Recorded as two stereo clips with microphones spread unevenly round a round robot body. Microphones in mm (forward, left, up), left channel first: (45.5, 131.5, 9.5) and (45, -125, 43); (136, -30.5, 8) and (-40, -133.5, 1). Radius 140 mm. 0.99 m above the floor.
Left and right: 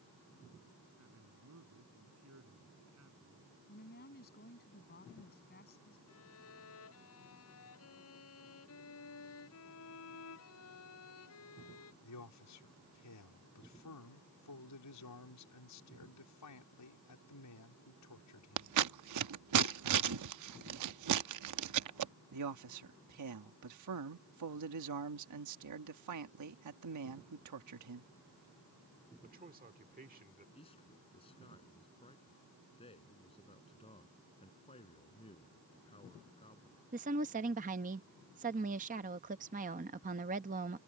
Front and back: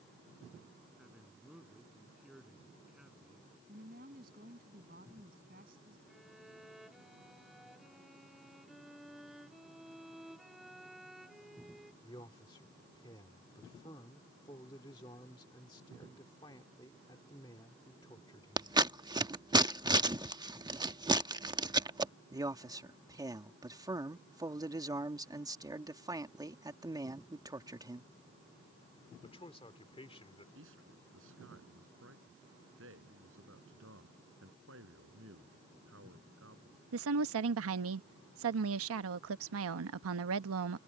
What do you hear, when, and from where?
1.0 s a man speaking: 60° right
3.7 s a woman speaking: 150° left
6.1 s a violin: 120° left
12.0 s a man speaking: 105° left
18.6 s scissors: 80° right
22.3 s a man speaking: 80° right
29.2 s a man speaking: 35° right
30.6 s a man speaking: 160° left
36.9 s a woman speaking: 155° right